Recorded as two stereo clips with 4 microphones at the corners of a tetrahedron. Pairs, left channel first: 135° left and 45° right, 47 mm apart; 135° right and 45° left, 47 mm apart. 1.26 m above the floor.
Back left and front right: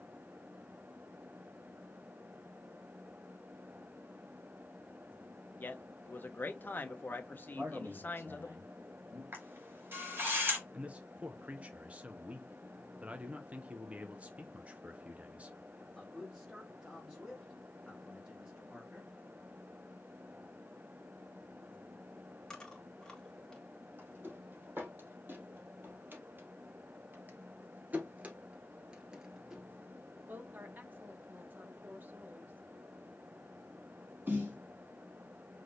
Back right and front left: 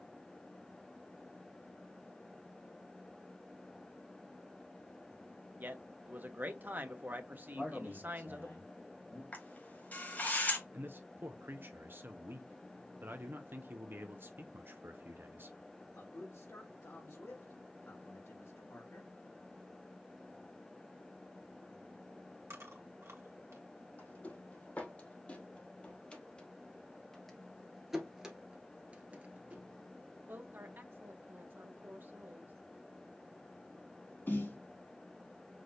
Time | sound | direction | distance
5.6 | a man speaking | 90° left | 0.9 m
7.5 | a man speaking | 90° right | 2.5 m
9.3 | a camera shutter | 80° right | 3 m
10.7 | a man speaking | 10° left | 0.6 m
15.9 | a man speaking | 120° right | 2.5 m
22.5 | chewing | 60° left | 1.5 m
24.0 | footsteps | 85° right | 3 m
30.3 | a woman speaking | straight ahead | 1.0 m
34.3 | a snare drum | 90° right | 3.5 m